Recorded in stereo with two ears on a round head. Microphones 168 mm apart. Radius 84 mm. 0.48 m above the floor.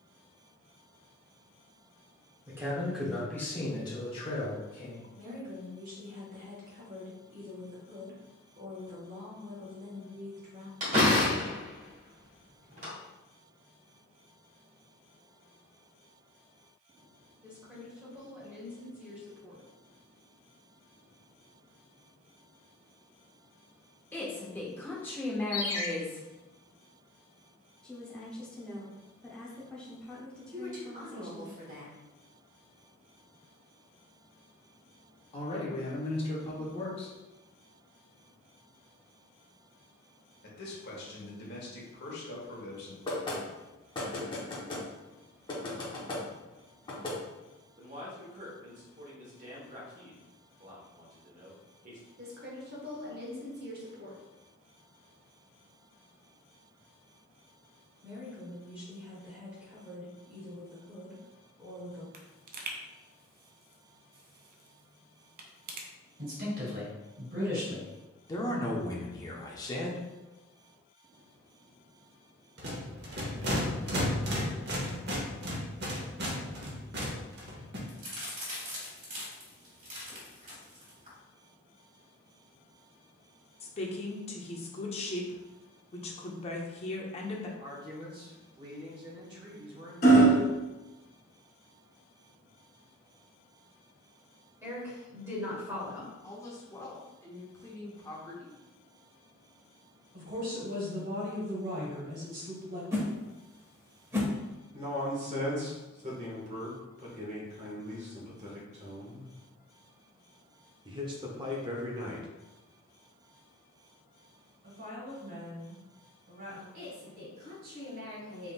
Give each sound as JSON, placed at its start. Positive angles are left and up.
{"t": 2.5, "sound": "a man speaking", "side_deg": -15, "distance_m": 1.1}
{"t": 5.2, "sound": "a woman speaking", "side_deg": -45, "distance_m": 1.4}
{"t": 10.8, "sound": "a door slam", "side_deg": -40, "distance_m": 1.7}
{"t": 17.4, "sound": "a woman speaking", "side_deg": -10, "distance_m": 1.9}
{"t": 24.1, "sound": "a woman speaking", "side_deg": 10, "distance_m": 0.9}
{"t": 25.5, "sound": "a ringtone", "side_deg": 65, "distance_m": 1.6}
{"t": 27.8, "sound": "a woman speaking", "side_deg": 5, "distance_m": 0.9}
{"t": 30.5, "sound": "a woman speaking", "side_deg": -40, "distance_m": 1.2}
{"t": 35.3, "sound": "a man speaking", "side_deg": 30, "distance_m": 1.0}
{"t": 40.4, "sound": "a man speaking", "side_deg": 55, "distance_m": 1.4}
{"t": 43.1, "sound": "knocking", "side_deg": 25, "distance_m": 1.1}
{"t": 47.8, "sound": "a man speaking", "side_deg": -40, "distance_m": 1.3}
{"t": 52.2, "sound": "a woman speaking", "side_deg": -50, "distance_m": 1.1}
{"t": 58.0, "sound": "a woman speaking", "side_deg": -10, "distance_m": 1.9}
{"t": 62.1, "sound": "a pop", "side_deg": -45, "distance_m": 0.7}
{"t": 66.2, "sound": "a man speaking", "side_deg": -50, "distance_m": 2.0}
{"t": 68.3, "sound": "a man speaking", "side_deg": 20, "distance_m": 0.7}
{"t": 72.6, "sound": "a rattle", "side_deg": -55, "distance_m": 1.0}
{"t": 77.9, "sound": "a crack", "side_deg": -45, "distance_m": 2.0}
{"t": 83.6, "sound": "a woman speaking", "side_deg": 30, "distance_m": 0.7}
{"t": 87.6, "sound": "a man speaking", "side_deg": -25, "distance_m": 1.2}
{"t": 90.0, "sound": "hammering", "side_deg": 45, "distance_m": 1.8}
{"t": 94.6, "sound": "a woman speaking", "side_deg": -15, "distance_m": 1.8}
{"t": 96.2, "sound": "a woman speaking", "side_deg": 15, "distance_m": 1.0}
{"t": 100.1, "sound": "a woman speaking", "side_deg": -45, "distance_m": 1.9}
{"t": 102.9, "sound": "a whoosh", "side_deg": -15, "distance_m": 0.8}
{"t": 104.7, "sound": "a man speaking", "side_deg": -35, "distance_m": 1.2}
{"t": 110.8, "sound": "a man speaking", "side_deg": -25, "distance_m": 0.8}
{"t": 114.6, "sound": "a woman speaking", "side_deg": -45, "distance_m": 1.9}
{"t": 116.7, "sound": "a woman speaking", "side_deg": -40, "distance_m": 1.8}